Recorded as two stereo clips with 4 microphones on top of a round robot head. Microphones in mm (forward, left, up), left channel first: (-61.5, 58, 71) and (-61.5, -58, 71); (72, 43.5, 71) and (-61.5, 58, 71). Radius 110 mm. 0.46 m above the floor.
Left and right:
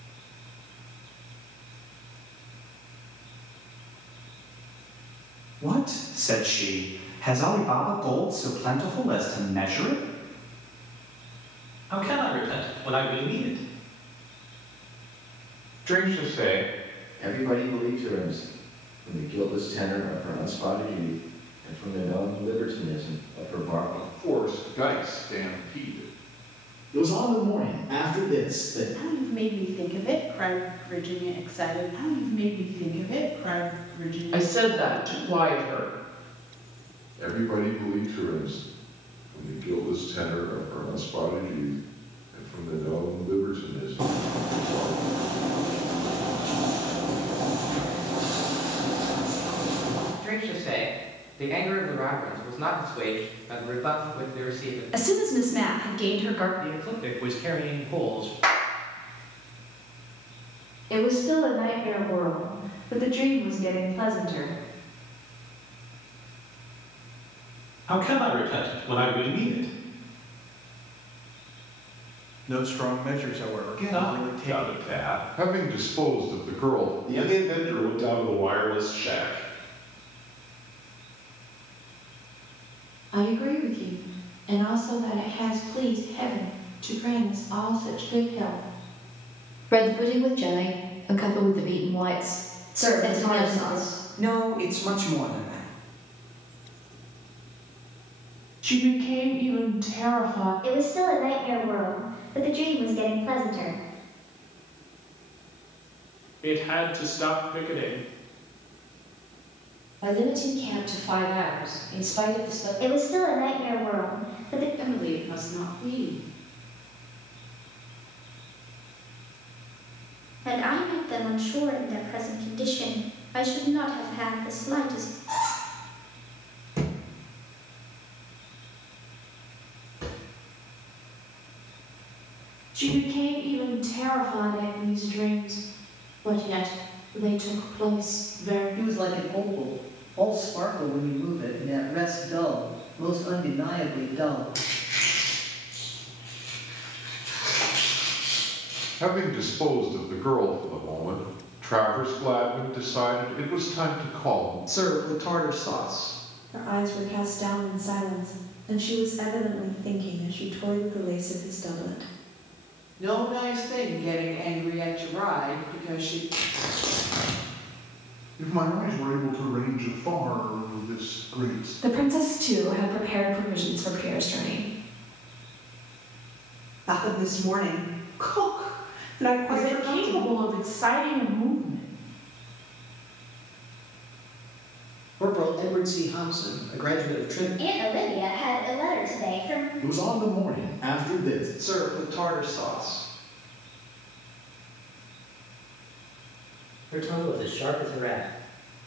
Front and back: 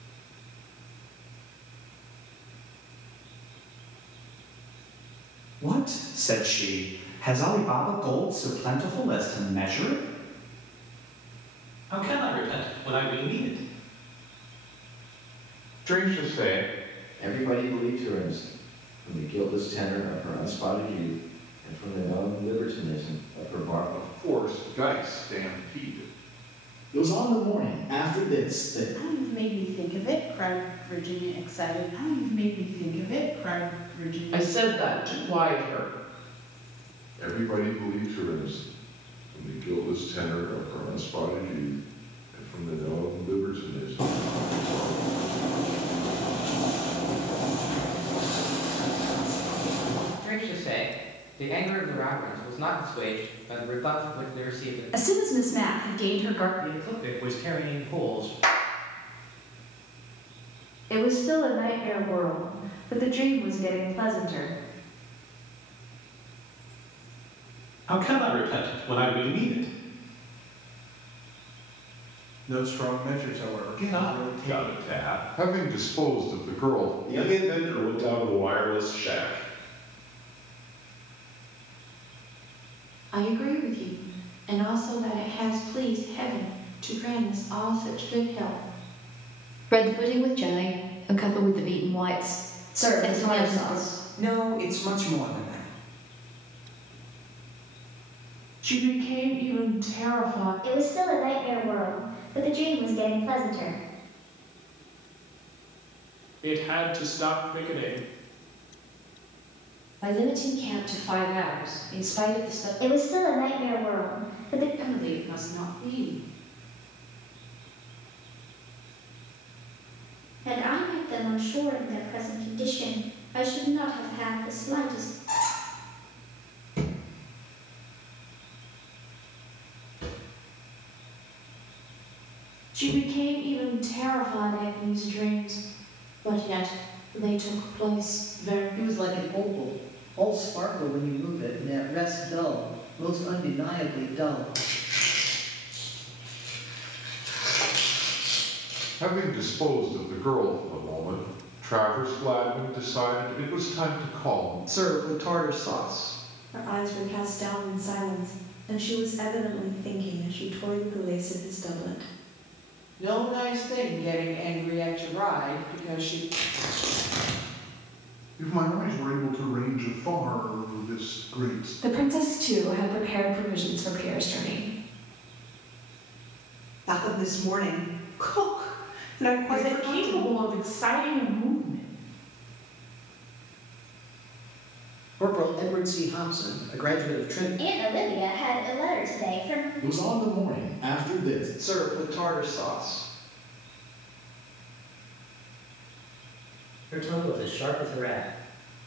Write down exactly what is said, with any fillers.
What? Said she. Has Alibaba gold so plentiful as to measure it? How can I repent when I really mean it? Strange to say, everybody believes her innocent, from the guiltless tenor of her unspotted youth, and from the dumb libertinism of her barber. Of course, dice stampeded. It was on the morning after this that... Now you've made me think of it, cried Virginia, excited. Now you've made me think of it, cried Virginia. I said that to quiet her. Everybody believes her innocent, from the guiltless tenor of her unspotted youth, and from the dumb libertinism. Strange to say, the anger of the rabbins was not assuaged by the rebuff which they received. As soon as Miss Mapp had gained her guard, the ecliptic was carrying poles. It was still a nightmare world, but the dream was getting pleasanter. How can I repent when I really mean it? No strong measures, however, were really taken. Got it, Dad. Having disposed of the girl, the young inventor went down to the wireless shack. I agree with you, and also that it has pleased heaven to grant us all such good health. Spread the pudding with jelly and cover with the beaten whites. Serve with tomato sauce. No, it's much more than that. She became even terrified. It was still a nightmare world, but the dream was getting pleasanter. It had to stop picketing. By limiting camp to five hours, in spite of the stuff... It was still a nightmare world, but the... Emily, it must not be. Had I met them on shore in their present condition, I should not have had the slightest... She became even terrified at these dreams, but yet they took place very... He was like an opal, all sparkle when you move it, and at rest dull, most undeniably dull. Having disposed of the girl for the moment, Travers Gladwin decided it was time to call. Serve with tartar sauce. Her eyes were cast down in silence, and she was evidently thinking as she toyed with the lace of his doublet. No nice thing getting angry at your bride because she... If my eyes were able to range afar over this great... The princess, too, had prepared provisions for Pierre's journey. Back of this morning, cook! And I quite forgot to... capable of exciting a movement. Corporal Edward C. Hobson, a graduate of Trinity. Aunt Olivia had a letter today from... It was on the morning after this. Serve with tartar sauce. Her tongue was as sharp as her axe.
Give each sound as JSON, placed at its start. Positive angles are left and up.
{"t": 5.6, "sound": "a man speaking", "azimuth_deg": -10, "distance_m": 1.7}
{"t": 11.9, "sound": "a man speaking", "azimuth_deg": -165, "distance_m": 1.4}
{"t": 15.9, "sound": "a man speaking", "azimuth_deg": 35, "distance_m": 1.5}
{"t": 17.2, "sound": "a man speaking", "azimuth_deg": -20, "distance_m": 1.6}
{"t": 23.9, "sound": "a man speaking", "azimuth_deg": 125, "distance_m": 0.9}
{"t": 26.9, "sound": "a man speaking", "azimuth_deg": -10, "distance_m": 1.3}
{"t": 28.9, "sound": "a woman speaking", "azimuth_deg": 25, "distance_m": 0.7}
{"t": 31.9, "sound": "a woman speaking", "azimuth_deg": -105, "distance_m": 1.7}
{"t": 34.3, "sound": "a woman speaking", "azimuth_deg": -135, "distance_m": 1.2}
{"t": 37.2, "sound": "a man speaking", "azimuth_deg": -65, "distance_m": 1.4}
{"t": 44.0, "sound": "boiling", "azimuth_deg": -45, "distance_m": 0.6}
{"t": 50.2, "sound": "a man speaking", "azimuth_deg": -5, "distance_m": 1.0}
{"t": 54.9, "sound": "a woman speaking", "azimuth_deg": -10, "distance_m": 0.7}
{"t": 56.6, "sound": "a man speaking", "azimuth_deg": -160, "distance_m": 0.9}
{"t": 58.4, "sound": "a clap", "azimuth_deg": -10, "distance_m": 1.3}
{"t": 60.9, "sound": "a woman speaking", "azimuth_deg": 60, "distance_m": 1.1}
{"t": 67.9, "sound": "a man speaking", "azimuth_deg": 40, "distance_m": 1.3}
{"t": 72.5, "sound": "a man speaking", "azimuth_deg": -170, "distance_m": 0.7}
{"t": 73.8, "sound": "a man speaking", "azimuth_deg": 20, "distance_m": 0.7}
{"t": 75.4, "sound": "a man speaking", "azimuth_deg": -30, "distance_m": 0.7}
{"t": 77.0, "sound": "a man speaking", "azimuth_deg": -75, "distance_m": 1.6}
{"t": 83.1, "sound": "a woman speaking", "azimuth_deg": 95, "distance_m": 1.7}
{"t": 89.7, "sound": "a woman speaking", "azimuth_deg": 60, "distance_m": 0.7}
{"t": 92.8, "sound": "a woman speaking", "azimuth_deg": -35, "distance_m": 1.1}
{"t": 94.2, "sound": "a man speaking", "azimuth_deg": -145, "distance_m": 1.1}
{"t": 98.6, "sound": "a woman speaking", "azimuth_deg": -155, "distance_m": 0.9}
{"t": 100.6, "sound": "a woman speaking", "azimuth_deg": -155, "distance_m": 1.5}
{"t": 106.4, "sound": "a woman speaking", "azimuth_deg": 140, "distance_m": 0.8}
{"t": 110.0, "sound": "a woman speaking", "azimuth_deg": -100, "distance_m": 1.8}
{"t": 112.8, "sound": "a woman speaking", "azimuth_deg": 35, "distance_m": 1.2}
{"t": 114.8, "sound": "a woman speaking", "azimuth_deg": 135, "distance_m": 1.1}
{"t": 120.5, "sound": "a woman speaking", "azimuth_deg": 180, "distance_m": 1.3}
{"t": 125.3, "sound": "a squeak", "azimuth_deg": 5, "distance_m": 0.5}
{"t": 126.8, "sound": "a thud", "azimuth_deg": -150, "distance_m": 0.8}
{"t": 132.7, "sound": "a woman speaking", "azimuth_deg": -15, "distance_m": 1.4}
{"t": 138.8, "sound": "a man speaking", "azimuth_deg": -135, "distance_m": 1.2}
{"t": 144.6, "sound": "a squeak", "azimuth_deg": 40, "distance_m": 0.8}
{"t": 149.0, "sound": "a man speaking", "azimuth_deg": -160, "distance_m": 0.7}
{"t": 154.7, "sound": "a woman speaking", "azimuth_deg": 120, "distance_m": 0.8}
{"t": 156.5, "sound": "a woman speaking", "azimuth_deg": -100, "distance_m": 1.3}
{"t": 163.0, "sound": "a woman speaking", "azimuth_deg": -15, "distance_m": 1.2}
{"t": 166.3, "sound": "tearing paper", "azimuth_deg": 140, "distance_m": 0.7}
{"t": 168.4, "sound": "a man speaking", "azimuth_deg": -65, "distance_m": 1.1}
{"t": 171.8, "sound": "a woman speaking", "azimuth_deg": -130, "distance_m": 1.1}
{"t": 176.9, "sound": "a woman speaking", "azimuth_deg": -20, "distance_m": 1.1}
{"t": 179.5, "sound": "a woman speaking", "azimuth_deg": -95, "distance_m": 1.3}
{"t": 185.2, "sound": "a man speaking", "azimuth_deg": 55, "distance_m": 0.9}
{"t": 187.6, "sound": "a woman speaking", "azimuth_deg": 20, "distance_m": 0.9}
{"t": 189.8, "sound": "a man speaking", "azimuth_deg": 155, "distance_m": 1.0}
{"t": 191.6, "sound": "a woman speaking", "azimuth_deg": -50, "distance_m": 1.3}
{"t": 196.9, "sound": "a man speaking", "azimuth_deg": 65, "distance_m": 1.8}